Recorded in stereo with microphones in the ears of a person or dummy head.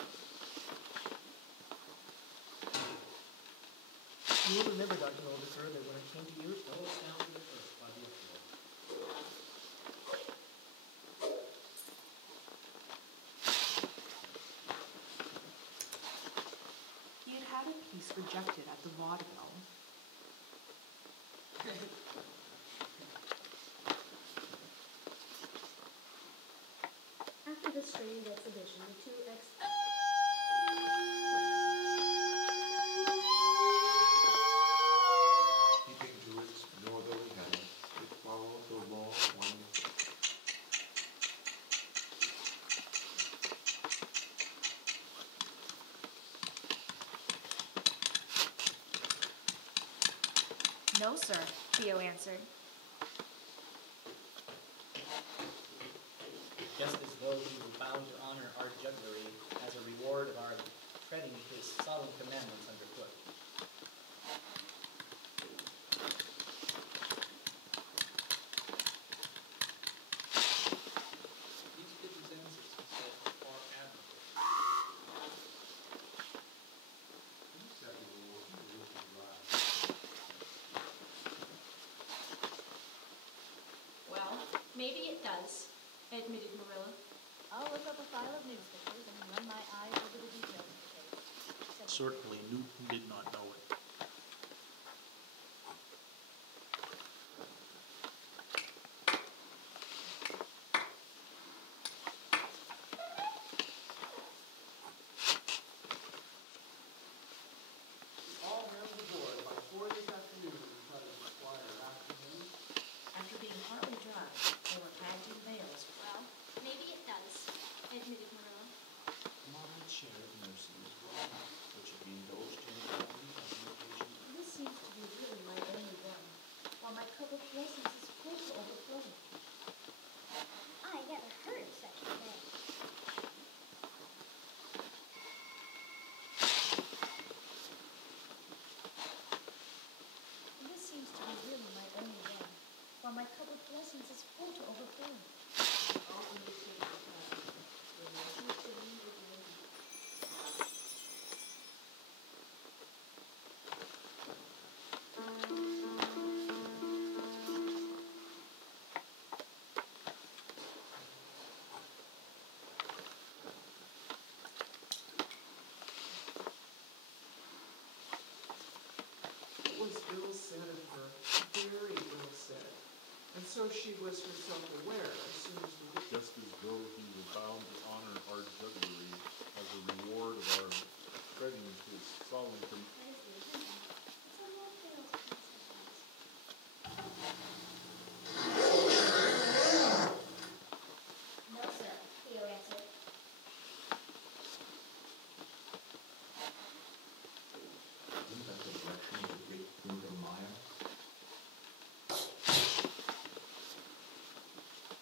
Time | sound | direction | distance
2.7 | a door slam | 55° left (ahead or behind) | 2.5 m
4.4 | a man speaking | 65° left (ahead or behind) | 0.8 m
6.7 | a man speaking | 40° left (ahead or behind) | 4 m
8.9 | a whoosh | 75° left (ahead or behind) | 3.5 m
11.8 | keys jangling | centre (ahead or behind) | 0.8 m
15.8 | a finger snap | 45° right (ahead or behind) | 0.9 m
17.3 | a woman speaking | 70° right (ahead or behind) | 0.9 m
21.6 | laughter | 50° right (ahead or behind) | 2.5 m
27.4 | a woman speaking | 5° right (ahead or behind) | 1.0 m
29.6 | a scream | centre (ahead or behind) | 4.5 m
35.9 | a man speaking | 40° right (ahead or behind) | 3.5 m
39.7 | ticking | 75° right (ahead or behind) | 2.5 m
45.4 | tapping | 75° left (ahead or behind) | 0.8 m
50.9 | a woman speaking | 45° right (ahead or behind) | 0.6 m
54.0 | footsteps | 15° right (ahead or behind) | 4.5 m
56.8 | a man speaking | 30° right (ahead or behind) | 1.4 m
63.6 | tapping | 5° right (ahead or behind) | 0.7 m
71.7 | a man speaking | 45° right (ahead or behind) | 4 m
74.4 | an alarm | 75° right (ahead or behind) | 2.5 m
77.5 | a man speaking | 30° left (ahead or behind) | 4 m
84.1 | a woman speaking | 10° left (ahead or behind) | 4.5 m
87.5 | a woman speaking | 25° right (ahead or behind) | 1.1 m
91.9 | a man speaking | 70° right (ahead or behind) | 0.6 m
98.6 | a clap | 25° left (ahead or behind) | 0.6 m
102.7 | a squeak | 15° right (ahead or behind) | 0.6 m
108.4 | a man speaking | 55° right (ahead or behind) | 1.8 m
113.1 | a woman speaking | 65° left (ahead or behind) | 1.8 m
116.0 | a woman speaking | 70° left (ahead or behind) | 1.7 m
119.4 | a man speaking | 20° left (ahead or behind) | 2.5 m
124.2 | a woman speaking | 10° right (ahead or behind) | 3.5 m
130.8 | a woman speaking | centre (ahead or behind) | 1.3 m
135.1 | typing on a keyboard | 55° right (ahead or behind) | 2.5 m
140.6 | a woman speaking | 45° left (ahead or behind) | 1.6 m
146.1 | a woman speaking | 20° left (ahead or behind) | 4 m
149.7 | a chime | 65° left (ahead or behind) | 3 m
155.2 | a piano | 65° left (ahead or behind) | 0.9 m
160.6 | crushing | 20° right (ahead or behind) | 3.5 m
164.5 | a crack | 70° right (ahead or behind) | 1.4 m
169.6 | a woman speaking | 70° right (ahead or behind) | 1.6 m
176.1 | a man speaking | 75° left (ahead or behind) | 0.8 m
183.0 | a woman speaking | 65° right (ahead or behind) | 2 m
186.8 | a zipper | 50° left (ahead or behind) | 3 m
191.5 | a woman speaking | 35° right (ahead or behind) | 4.5 m
198.3 | a man speaking | 30° right (ahead or behind) | 4.5 m
202.1 | writing | 55° right (ahead or behind) | 4.5 m